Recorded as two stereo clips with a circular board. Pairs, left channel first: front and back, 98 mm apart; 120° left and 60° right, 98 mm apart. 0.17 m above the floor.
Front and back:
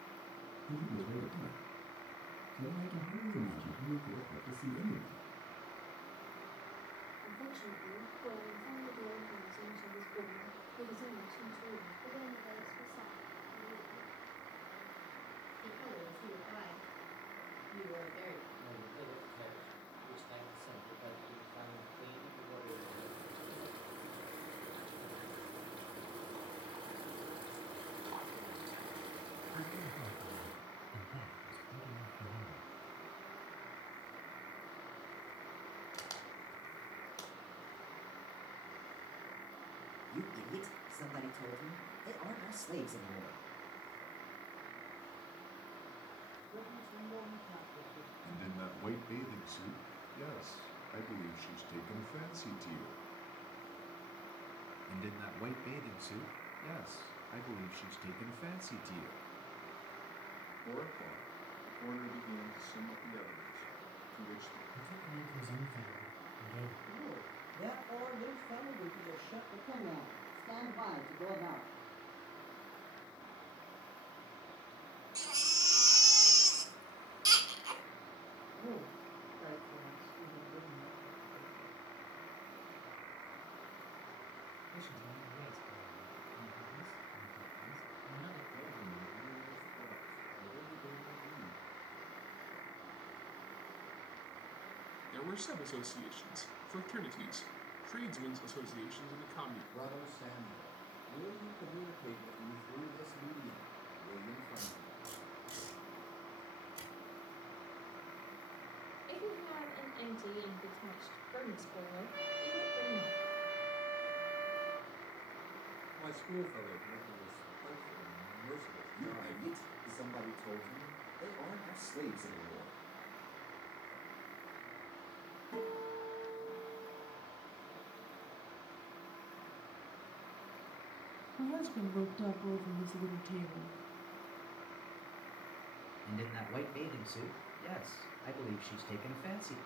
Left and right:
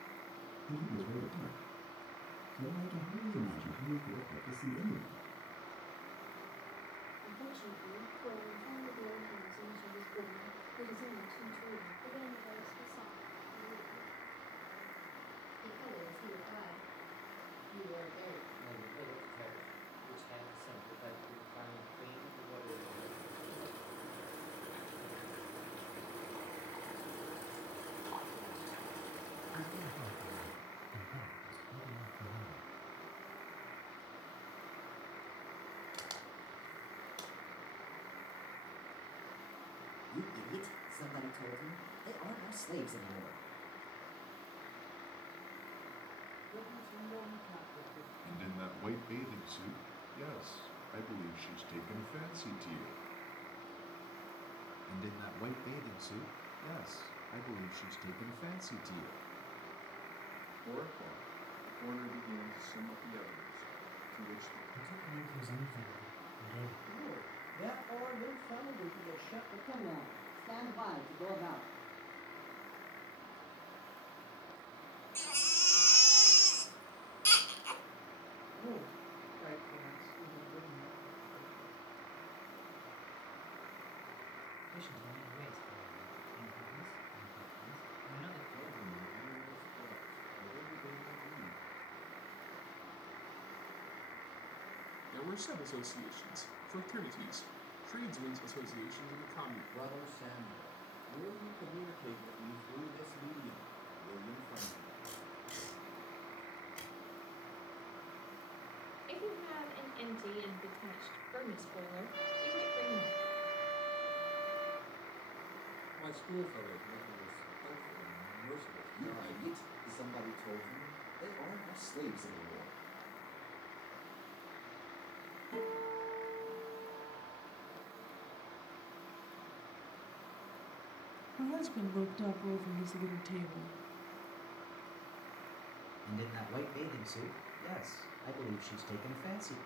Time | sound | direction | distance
0.7 | a man speaking | 160° right | 5 m
7.2 | a woman speaking | 100° left | 5.5 m
12.0 | a woman speaking | 145° left | 6.5 m
15.6 | a woman speaking | 80° left | 4.5 m
18.6 | a man speaking | straight behind | 6 m
22.7 | boiling | 175° right | 5 m
29.5 | a man speaking | 15° right | 4.5 m
35.9 | a crack | 35° right | 3 m
40.1 | a man speaking | 135° left | 2.5 m
46.5 | a man speaking | 150° left | 5.5 m
48.2 | a man speaking | 5° left | 1.6 m
54.9 | a man speaking | 125° left | 1.3 m
60.5 | a man speaking | 30° right | 1.8 m
64.7 | a man speaking | 115° left | 6 m
66.9 | a man speaking | 155° left | 7 m
69.5 | a man speaking | 160° right | 3 m
75.2 | a baby crying | 165° left | 1.3 m
78.5 | a woman speaking | 140° left | 4 m
84.7 | a man speaking | 140° right | 3 m
88.5 | a man speaking | 60° left | 2.5 m
95.1 | a man speaking | 80° left | 1.7 m
99.7 | a man speaking | 50° left | 4.5 m
104.6 | tape being pulled | 165° right | 4 m
109.1 | a woman speaking | 45° left | 5 m
112.1 | a trumpet | 115° left | 5 m
116.0 | a man speaking | 125° left | 2 m
118.9 | a man speaking | 115° left | 5.5 m
125.5 | a guitar | 135° left | 7 m
131.4 | a woman speaking | 30° left | 1.3 m
136.1 | a man speaking | 75° left | 3 m